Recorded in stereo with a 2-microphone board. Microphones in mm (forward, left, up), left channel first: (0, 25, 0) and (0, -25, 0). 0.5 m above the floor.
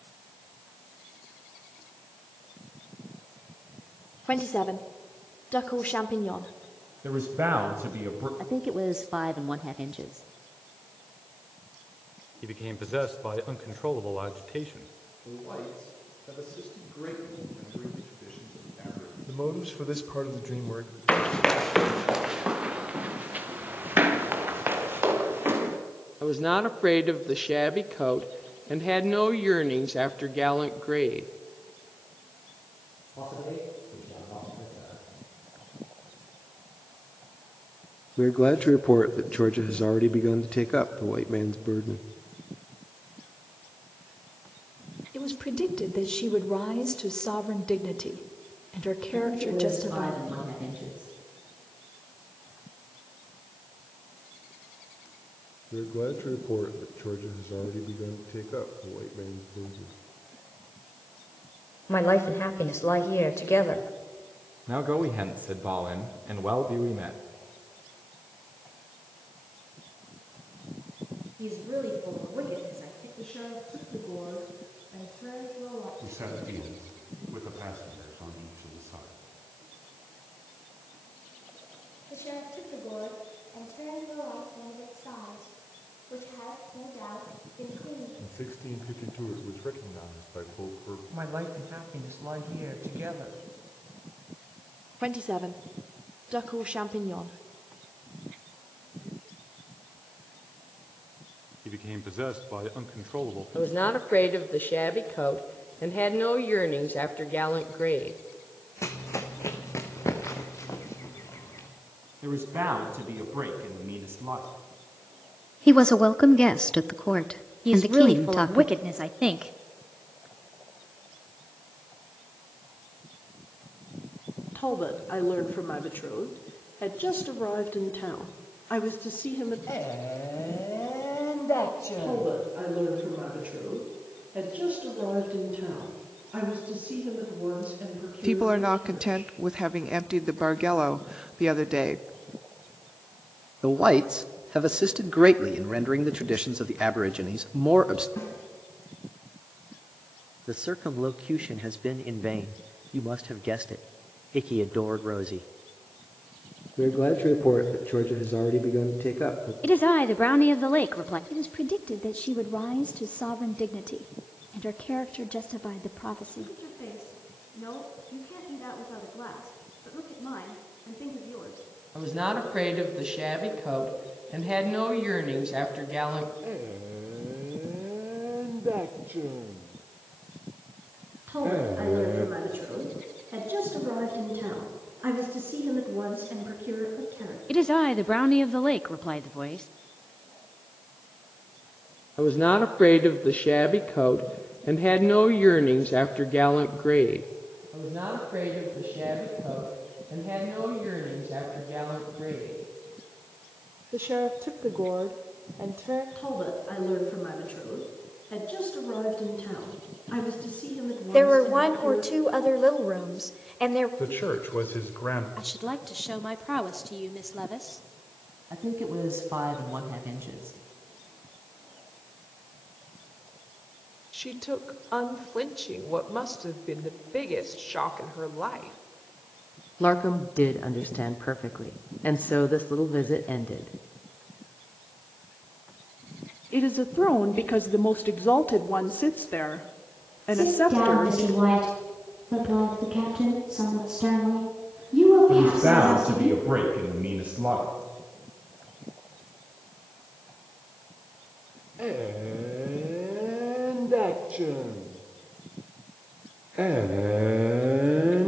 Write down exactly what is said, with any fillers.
Twenty-seven. Duck au champignon. There was bound to be a br- I think it was five and one half inches. He became possessed by uncontrollable agitation. The lights have assisted greatly in remembering the traditions of Aberdeen. The motives for this part of the dream were... I was not afraid of the shabby coat and had no yearnings after gallant grade. We are glad to report that Georgia has already begun to take up the white man's burden. It was predicted that she would rise to sovereign dignity, and her character justified it. We are glad to report that Georgia has already begun to take up the white man's burden. My life and happiness lie here together. Now go we hence, said Balin, and well be we met. He is really full of wickedness. I think the sheriff took the gourd and turned to a lot. We sat at the end, with the passengers on each of the sides. The sheriff took the gourd and turned the light one of its sides, which had, no doubt, been cleaned. In sixteen fifty-two it was recognized by folk for... My life and happiness lie here together. Twenty-seven. Duck au champignon. He became possessed by uncontrollable... I was not afraid of the shabby coat and had no yearnings after gallant grade. There was bound to be a break in the meanest life. He was a welcome guest at the court. He is really full of wickedness, I think. Talbot, I learned from my betrothed, had just arrived in town. I was to see him at... And action! Talbot, I learned from my betrothed, had just arrived in town. I was to see him at once and procure... People are not content with having emptied the Bargello the other day. The whites have assisted greatly in rendering the traditions of the Aborigines more obscure. The circumlocution has been in vain. You must have guessed it. Icky adored Rosie. We are glad to report that Georgia has already begun to take up. It is I, the brownie of the lake, replied. It was predicted that she would rise to sovereign dignity, and her character justified the prophecy. Look at your face. No, you can't eat out without a glass, but look at mine, and think of yours. I was not afraid of the shabby coat, and had no yearnings after gallant... And action! Talbot, I learned from my betrothed, had just arrived in town. I was to see him at once and procure a carriage. It is I, the brownie of the lake, replied the voice. I was not afraid of the shabby coat, and had no yearnings after gallant grade. I was not afraid of the shabby coat, and had no yearnings after gallant grade. The sheriff took the gourd and turned... Talbot, I learned from my betrothed, had just arrived in town. I was to see him at once. There were one or two other little rooms, and there... The church was his grand... I should like to show my prowess to you, Miss Levis. I think it was five and one half inches. She took unflinching what must have been the biggest shock in her life. Larkham did understand perfectly, and so this little visit ended. It is a throne because the most exalted one sits there, and Sit a scepter... Sit down, Mister White, replied the captain somewhat sternly. You will be... It is bound to be a break in the meanest life. And action! And...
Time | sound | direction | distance
4.3 | a woman speaking | 30° left (ahead or behind) | 1.2 m
7.0 | a man speaking | 45° right (ahead or behind) | 2.5 m
8.4 | a woman speaking | 15° right (ahead or behind) | 0.8 m
12.4 | a man speaking | centre (ahead or behind) | 1.4 m
15.2 | a man speaking | 20° left (ahead or behind) | 9 m
19.3 | a man speaking | 5° right (ahead or behind) | 2 m
21.1 | running footsteps | 25° left (ahead or behind) | 1.5 m
26.2 | a woman speaking | 5° right (ahead or behind) | 0.9 m
33.1 | a man speaking | 75° left (ahead or behind) | 8 m
38.2 | a man speaking | 20° left (ahead or behind) | 0.9 m
45.1 | a woman speaking | 10° left (ahead or behind) | 1.8 m
49.1 | a woman speaking | 30° right (ahead or behind) | 6.5 m
55.7 | a man speaking | 55° left (ahead or behind) | 1.2 m
61.9 | a woman speaking | 60° left (ahead or behind) | 2 m
64.7 | a man speaking | 35° right (ahead or behind) | 1.7 m
71.4 | a woman speaking | 80° right | 8.5 m
73.2 | a woman speaking | 15° left (ahead or behind) | 6 m
76.0 | a man speaking | 75° right (ahead or behind) | 5 m
82.1 | a woman speaking | 65° left (ahead or behind) | 9.5 m
88.2 | a man speaking | 50° left (ahead or behind) | 2 m
91.1 | a woman speaking | 60° right (ahead or behind) | 3.5 m
95.0 | a woman speaking | 25° right (ahead or behind) | 1.0 m
101.7 | a man speaking | 25° right (ahead or behind) | 1.1 m
103.5 | a woman speaking | 35° left (ahead or behind) | 1.3 m
108.8 | running footsteps | 75° left (ahead or behind) | 1.8 m
112.2 | a man speaking | 55° right (ahead or behind) | 4 m
115.7 | a woman speaking | 15° left (ahead or behind) | 0.7 m
117.7 | a woman speaking | 20° right (ahead or behind) | 0.7 m
124.5 | a woman speaking | 35° left (ahead or behind) | 1.6 m
129.7 | a man speaking | 70° left (ahead or behind) | 3.5 m
132.0 | a woman speaking | 30° right (ahead or behind) | 9.5 m
138.2 | a woman speaking | 20° right (ahead or behind) | 0.7 m
143.6 | a man speaking | 20° right (ahead or behind) | 0.9 m
148.2 | a snare drum | 70° left (ahead or behind) | 6 m
150.5 | a man speaking | 25° right (ahead or behind) | 0.7 m
156.8 | a man speaking | 40° left (ahead or behind) | 1.5 m
159.6 | a woman speaking | 35° left (ahead or behind) | 0.9 m
161.3 | a woman speaking | 25° left (ahead or behind) | 1.1 m
166.4 | a woman speaking | 60° left (ahead or behind) | 5.5 m
171.9 | a woman speaking | 15° right (ahead or behind) | 3.5 m
176.4 | a man speaking | 45° right (ahead or behind) | 1.0 m
181.3 | a woman speaking | 50° right (ahead or behind) | 8.5 m
187.5 | a woman speaking | 15° left (ahead or behind) | 0.6 m
192.2 | a woman speaking | 25° left (ahead or behind) | 0.9 m
197.7 | a woman speaking | 50° right (ahead or behind) | 4 m
203.9 | a woman speaking | 55° right (ahead or behind) | 1.2 m
206.2 | a woman speaking | 30° left (ahead or behind) | 7.5 m
211.1 | a woman speaking | 10° right (ahead or behind) | 1.6 m
214.0 | a man speaking | 40° left (ahead or behind) | 2 m
215.4 | a woman speaking | centre (ahead or behind) | 1.4 m
218.5 | a woman speaking | 55° right (ahead or behind) | 3.5 m
224.1 | a woman speaking | centre (ahead or behind) | 1.8 m
229.8 | a woman speaking | 30° left (ahead or behind) | 0.9 m
236.5 | a woman speaking | 35° left (ahead or behind) | 1.2 m
240.3 | a woman speaking | 20° right (ahead or behind) | 6 m
245.3 | a man speaking | 35° right (ahead or behind) | 3.5 m
251.8 | a man speaking | 30° right (ahead or behind) | 1.7 m